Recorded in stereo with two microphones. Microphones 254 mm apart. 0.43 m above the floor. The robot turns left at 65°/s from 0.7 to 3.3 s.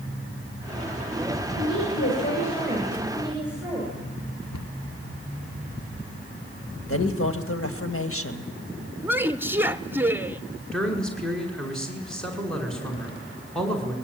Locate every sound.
1.6 s a woman speaking: 110° left, 9 m; by 3.9 s 5° right, 9 m
4.5 s a cupboard door: 85° left, 1.4 m
6.9 s a woman speaking: 60° left (ahead or behind), 2.5 m
9.0 s a woman speaking: 10° right (ahead or behind), 1.2 m
10.7 s a man speaking: 5° left (ahead or behind), 6 m